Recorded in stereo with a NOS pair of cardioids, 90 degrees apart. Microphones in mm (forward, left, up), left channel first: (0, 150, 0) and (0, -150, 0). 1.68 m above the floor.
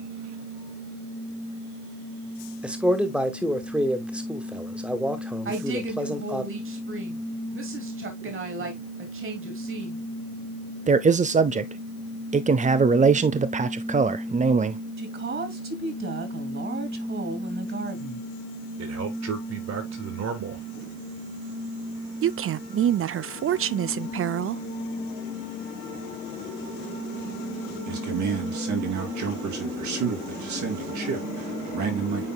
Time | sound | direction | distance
2.6 | a man speaking | 5° right | 1.8 m
5.5 | a woman speaking | 45° right | 3 m
10.9 | a man speaking | 25° right | 0.6 m
15.0 | a woman speaking | 40° right | 3 m
18.8 | a man speaking | 60° right | 3.5 m
22.2 | a woman speaking | 45° right | 0.6 m
27.9 | a man speaking | 70° right | 3 m